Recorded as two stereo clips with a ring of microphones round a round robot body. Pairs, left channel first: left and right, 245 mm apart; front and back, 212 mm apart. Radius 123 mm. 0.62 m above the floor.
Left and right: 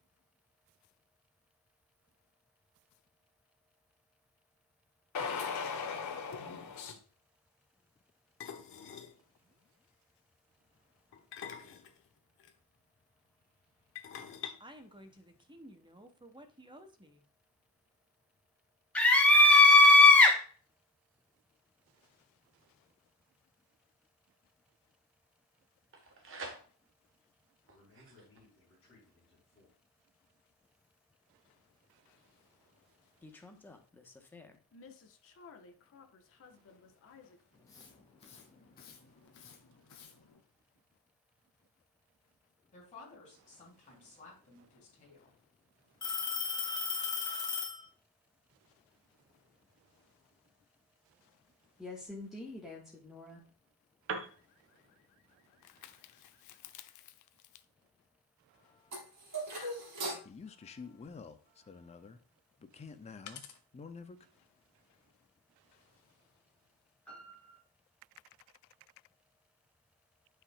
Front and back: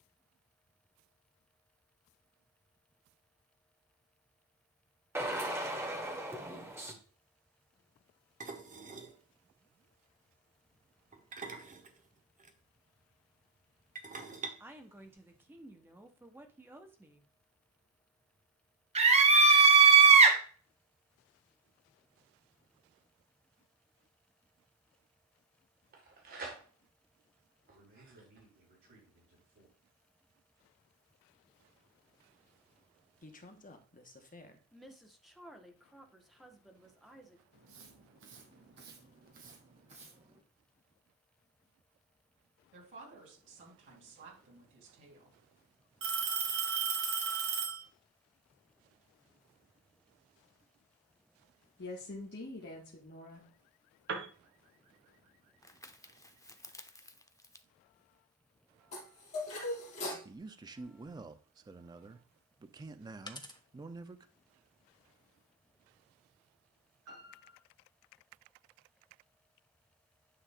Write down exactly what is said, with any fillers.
I am going to the king, you know, for what he owes me. The remains immediately retreated into the fort. He trumped up this affair. Missus Charlie Cropper's husband was Isaac. Their fathers sometimes slapped them with his tail. Yes, indeed, answered Nora. He used to shoot well, said another, but can't now, nor never could.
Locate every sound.
5.2 s a drill: 100° left, 1.5 m
8.4 s dishes clattering: 125° left, 1.1 m
14.6 s a woman speaking: 120° right, 0.8 m
18.9 s a scream: 170° left, 1.1 m
25.9 s tearing paper: 125° right, 1.6 m
27.7 s a man speaking: 160° left, 5 m
33.2 s a man speaking: 10° left, 1.1 m
34.7 s a woman speaking: 90° left, 1.2 m
37.5 s footsteps: 170° left, 1.9 m; by 40.4 s 115° left, 2 m
42.7 s a woman speaking: 155° left, 3.5 m
46.0 s a phone ringing: 165° left, 1.9 m
51.8 s a woman speaking: straight ahead, 1.5 m
54.1 s a piano: 130° right, 0.8 m
55.6 s crumpling: 75° left, 0.8 m
58.9 s a chime: 65° right, 3 m
60.2 s a man speaking: 125° left, 0.6 m
63.3 s a dropped coin: 70° left, 1.0 m
67.1 s a piano: 175° left, 6 m